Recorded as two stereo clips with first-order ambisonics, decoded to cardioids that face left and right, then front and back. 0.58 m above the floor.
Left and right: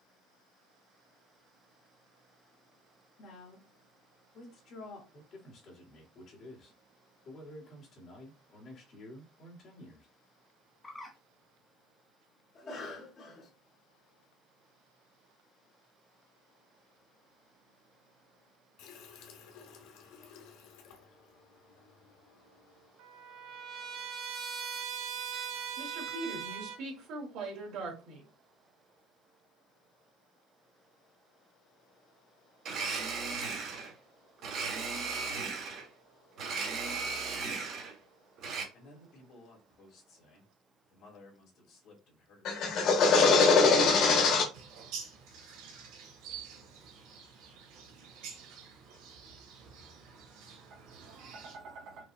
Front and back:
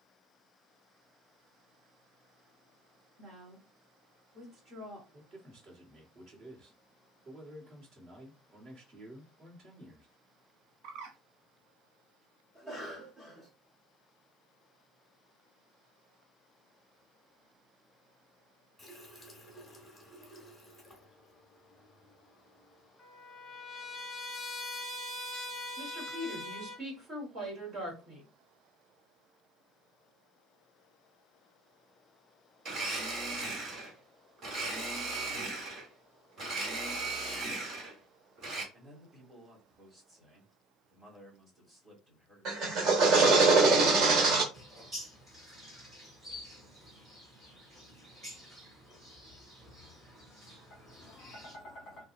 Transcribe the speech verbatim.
Now, withdraw. What difference does it make which it is? But whether it comes tonight, or next year, or in ten years? Mister Peter, do you speak for white or dark meat? And then the people on the post say, the mother must have slipped and hurt her.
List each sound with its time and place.
3.2 s a woman speaking: 130° left, 1.8 m
5.1 s a man speaking: 135° left, 1.8 m
10.8 s a bird: 170° left, 0.9 m
12.6 s a cough: 110° left, 1.0 m
18.8 s a running tap: 85° left, 0.9 m
23.0 s a trumpet: 85° right, 1.7 m
25.8 s a woman speaking: 120° right, 1.9 m
32.6 s a blender: 130° right, 1.7 m
38.7 s a man speaking: 110° left, 1.9 m
42.5 s a drill: 130° left, 1.0 m
44.5 s a bird: 105° right, 3 m
50.7 s tapping: 55° right, 1.3 m